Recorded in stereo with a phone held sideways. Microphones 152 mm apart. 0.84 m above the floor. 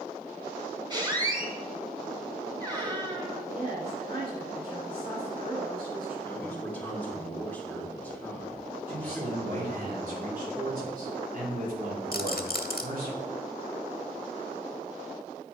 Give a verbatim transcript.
Yes, I took a picture of the saucy girl when she was trying. Those were times when the war spirit was high. Two slim white hands reached towards us, and with one paw, Mercer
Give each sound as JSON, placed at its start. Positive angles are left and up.
{"t": 0.9, "sound": "a squeak", "side_deg": -30, "distance_m": 2.0}
{"t": 3.4, "sound": "a woman speaking", "side_deg": -70, "distance_m": 3.5}
{"t": 6.2, "sound": "a man speaking", "side_deg": 10, "distance_m": 2.5}
{"t": 8.9, "sound": "a man speaking", "side_deg": -65, "distance_m": 3.0}
{"t": 12.1, "sound": "a rattle", "side_deg": 85, "distance_m": 1.1}